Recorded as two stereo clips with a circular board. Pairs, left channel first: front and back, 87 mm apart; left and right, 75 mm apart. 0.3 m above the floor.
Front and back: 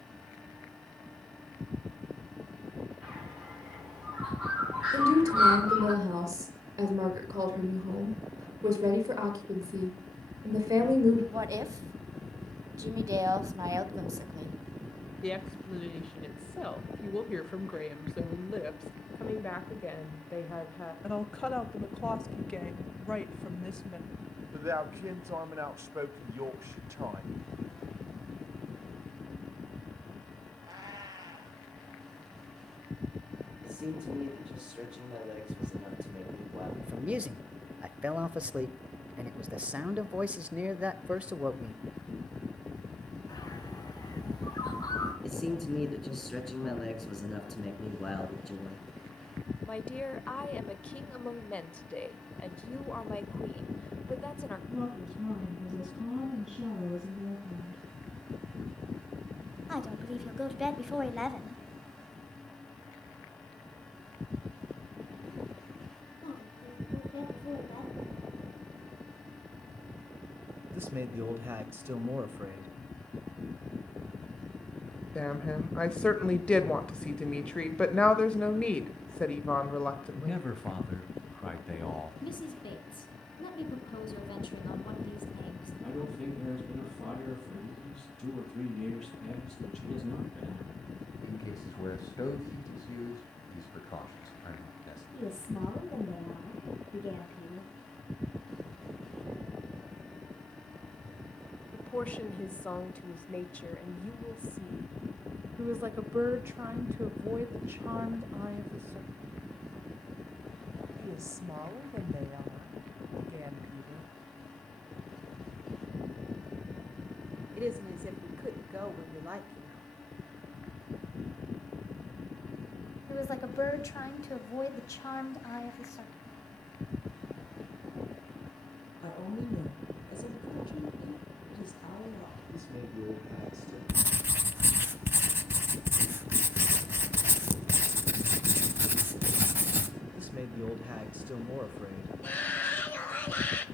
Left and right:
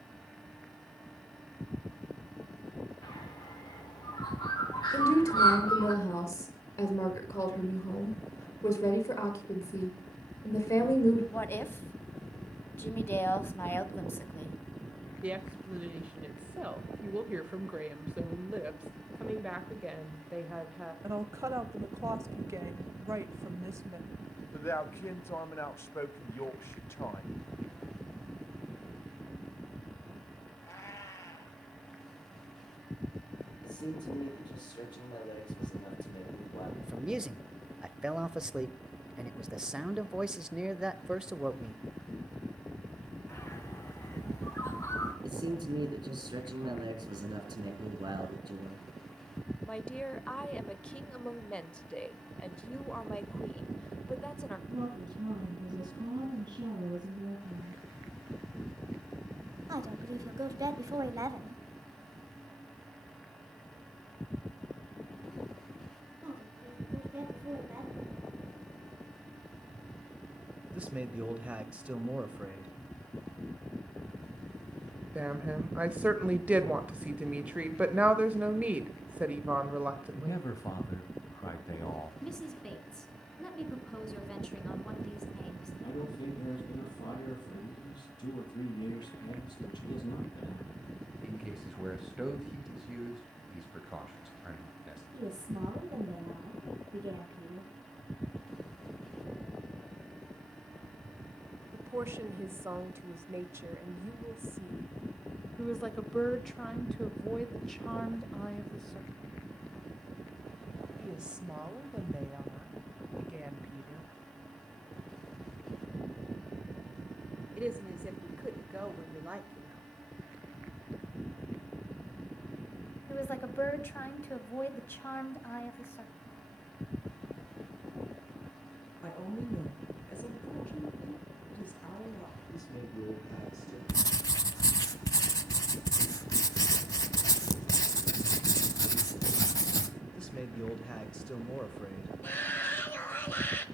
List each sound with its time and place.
3.0 s a bird: 100° left, 10 m
4.9 s a woman speaking: 135° left, 5.5 m
11.3 s a woman speaking: 145° left, 1.9 m
15.2 s a woman speaking: 70° right, 1.1 m
19.1 s a woman speaking: 20° right, 1.5 m
21.0 s a woman speaking: 75° right, 1.4 m
24.5 s a man speaking: 135° left, 1.3 m
30.6 s a cat meowing: 135° left, 3.5 m
33.6 s a man speaking: 100° left, 7.5 m
36.8 s a man speaking: 150° right, 0.9 m
43.3 s a bird: 40° left, 3.5 m
45.2 s a man speaking: 85° right, 5.5 m
49.6 s a woman speaking: 40° left, 1.1 m
54.7 s a woman speaking: 95° right, 4 m
59.7 s a woman speaking: 95° right, 1.7 m
66.2 s a woman speaking: 25° right, 7.5 m
70.7 s a man speaking: 145° right, 1.4 m
75.2 s a woman speaking: 55° right, 1.2 m
80.2 s a man speaking: 80° left, 1.6 m
82.2 s a woman speaking: 10° left, 3.5 m
85.8 s a man speaking: 90° left, 8.5 m
91.2 s a man speaking: 5° right, 1.7 m
95.1 s a woman speaking: 60° right, 7 m
101.7 s a woman speaking: 60° right, 1.1 m
105.6 s a woman speaking: 170° left, 1.2 m
111.0 s a woman speaking: 160° right, 1.4 m
117.6 s a woman speaking: 140° right, 1.3 m
123.1 s a woman speaking: 35° left, 2 m
129.0 s a woman speaking: 20° left, 4.5 m
132.5 s a man speaking: 130° left, 8.5 m
133.9 s writing: 120° left, 1.2 m
140.1 s a man speaking: 150° left, 1.3 m
142.2 s a shout: 45° left, 1.6 m